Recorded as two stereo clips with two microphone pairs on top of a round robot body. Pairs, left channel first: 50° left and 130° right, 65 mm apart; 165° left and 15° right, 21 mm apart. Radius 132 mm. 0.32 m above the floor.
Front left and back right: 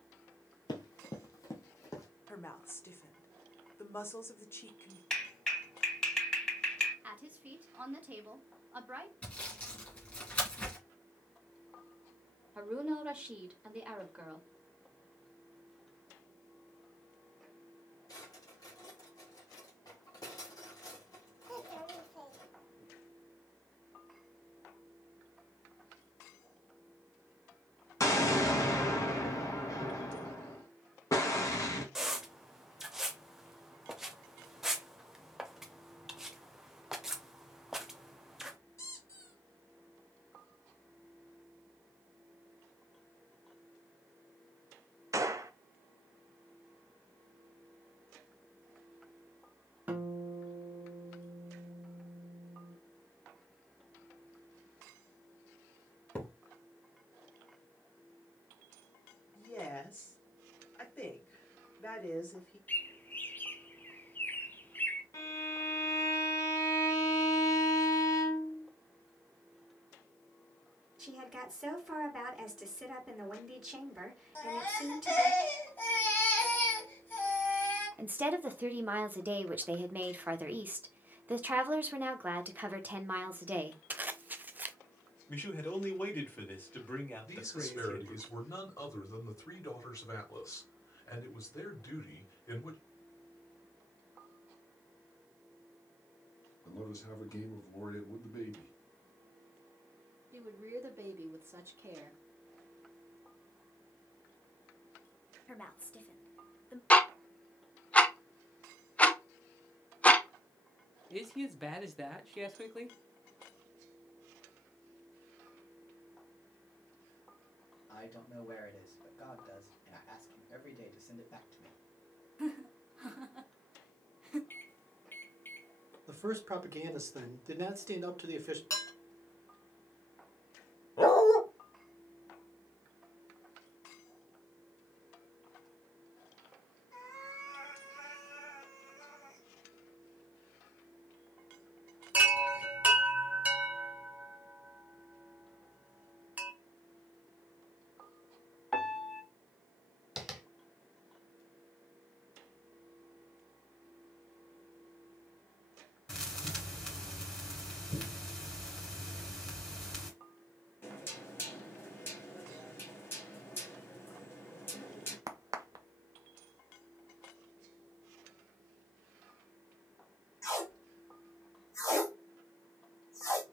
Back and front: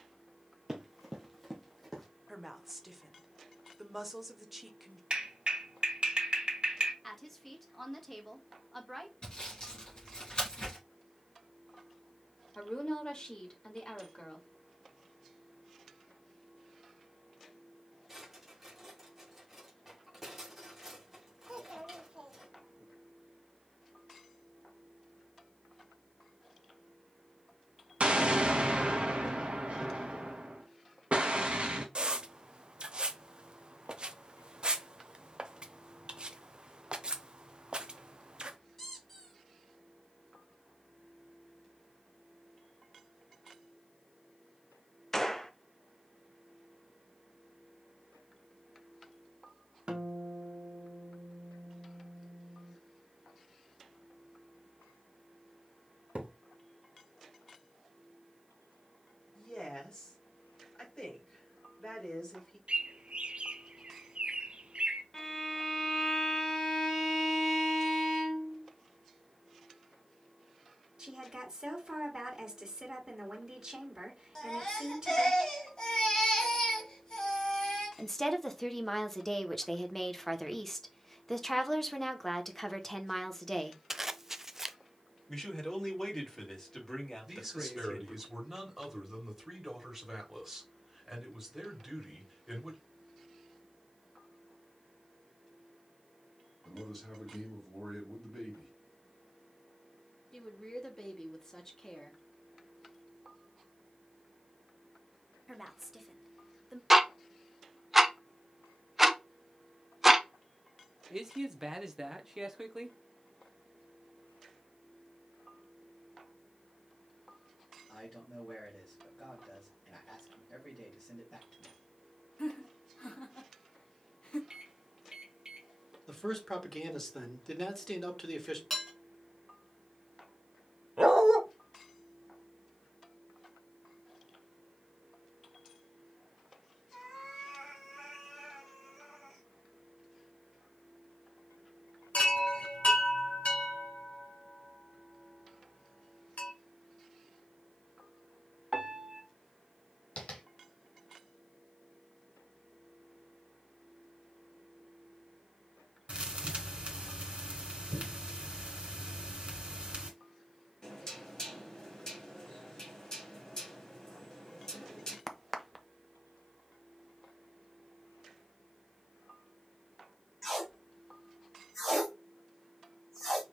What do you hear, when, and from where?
0.7 s running footsteps: 65° left, 0.6 m; by 2.1 s 90° left, 1.4 m
2.3 s a woman speaking: 55° left, 1.1 m
5.1 s a clap: 25° right, 2 m
7.0 s a woman speaking: 100° right, 1.5 m
9.2 s sawing: 115° left, 3 m
12.6 s a woman speaking: 175° left, 1.6 m
18.1 s a drawer: 65° left, 2.5 m
21.5 s a child speaking: 40° right, 1.3 m
28.0 s an explosion: 10° left, 1.1 m
31.9 s a squeak: 45° right, 0.7 m
38.8 s a squeak: 90° left, 2 m
45.1 s a gunshot: 115° right, 0.8 m
49.9 s a guitar: 65° right, 0.6 m
56.1 s a thud: 20° right, 1.7 m
59.4 s a woman speaking: 110° left, 2.5 m
62.7 s a bird: 10° right, 0.6 m
65.1 s a violin: 85° left, 1.2 m
71.0 s a woman speaking: 40° right, 2 m
74.3 s a baby crying: 110° left, 1.7 m
78.0 s a woman speaking: 110° right, 1.1 m
83.9 s a zipper: 75° right, 0.5 m
85.3 s a man speaking: 95° left, 1.9 m
87.3 s a man speaking: 60° left, 2.5 m
96.7 s a man speaking: 75° left, 2.5 m
100.3 s a woman speaking: 125° right, 1.2 m
105.5 s a woman speaking: 35° left, 1.1 m
106.9 s ticking: 20° left, 0.7 m
111.1 s a man speaking: 40° right, 0.9 m
117.9 s a man speaking: 90° left, 2.5 m
122.4 s laughter: 155° left, 1.7 m
124.5 s a microwave: 10° left, 0.8 m
126.1 s a man speaking: 120° right, 1.5 m
128.7 s dishes clattering: 85° left, 2 m
131.0 s a dog barking: 35° left, 0.9 m
136.9 s a cat meowing: 80° left, 2.0 m
142.1 s a chime: 160° left, 1.0 m
148.7 s a piano: 30° right, 1.1 m
150.2 s tapping: 145° left, 1.3 m
156.1 s a thud: 30° right, 1.9 m
160.8 s knocking: 105° left, 1.8 m
165.3 s a crack: 105° right, 0.7 m
170.4 s tape being pulled: 80° left, 1.8 m